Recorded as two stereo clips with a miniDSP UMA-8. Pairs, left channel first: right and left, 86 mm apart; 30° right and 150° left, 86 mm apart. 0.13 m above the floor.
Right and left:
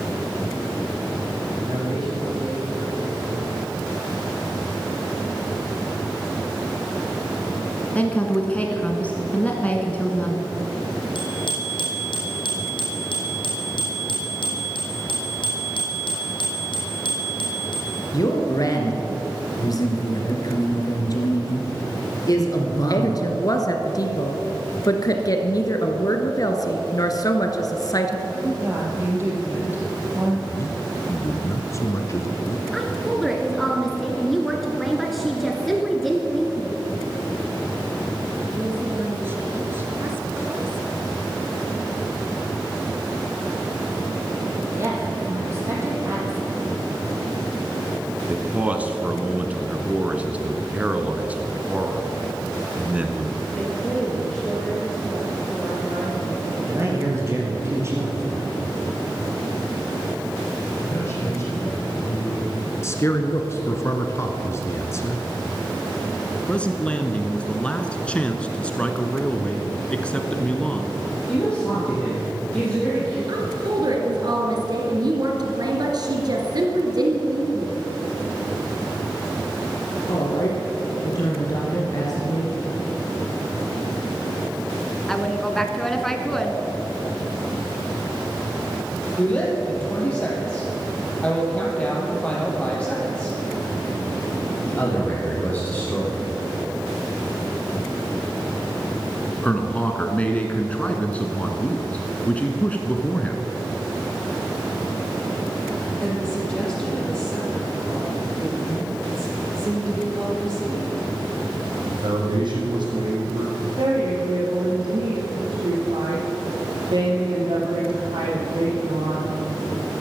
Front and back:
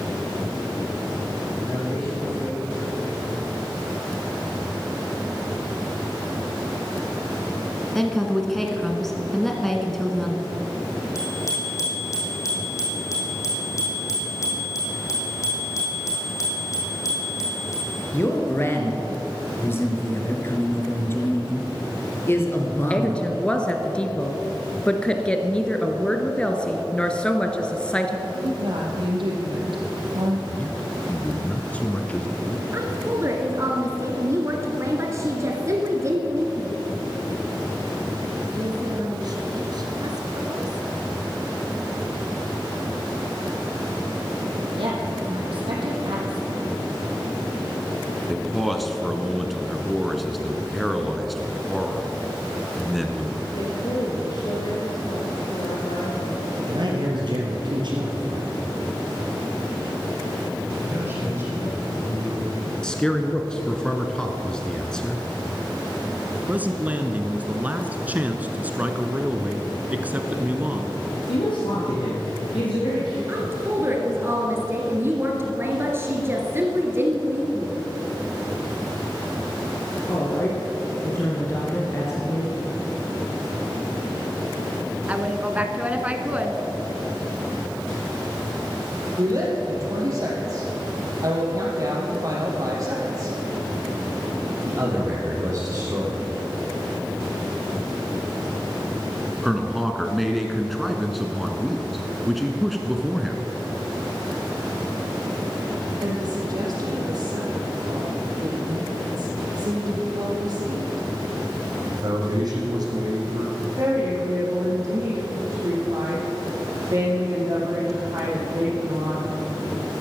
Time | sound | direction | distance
1.5 | a man speaking | 55° left | 4.5 m
8.0 | a woman speaking | 110° right | 1.4 m
11.2 | a bicycle bell | 80° right | 4 m
18.1 | a man speaking | 80° right | 2.5 m
22.9 | a woman speaking | 105° right | 1.7 m
28.3 | a woman speaking | 150° left | 4 m
30.5 | a man speaking | 90° right | 1.3 m
32.7 | a woman speaking | straight behind | 1.3 m
38.5 | a woman speaking | 145° left | 2.5 m
44.7 | a woman speaking | 150° left | 5 m
48.3 | a man speaking | 60° left | 1.2 m
53.5 | a woman speaking | 5° right | 2.5 m
56.7 | a man speaking | 145° left | 3 m
60.8 | a man speaking | 150° right | 5 m
62.8 | a man speaking | 105° right | 1.2 m
66.5 | a man speaking | 155° right | 1.3 m
71.3 | a man speaking | 15° right | 4 m
73.3 | a woman speaking | 95° left | 2.5 m
80.1 | a woman speaking | 70° right | 2 m
85.1 | a woman speaking | 165° right | 1.1 m
89.2 | a woman speaking | 165° right | 4.5 m
94.7 | a man speaking | 160° right | 4 m
99.4 | a man speaking | 120° right | 1.1 m
106.0 | a woman speaking | 170° right | 4.5 m
111.9 | a man speaking | 115° left | 4.5 m
113.8 | a woman speaking | 100° left | 6 m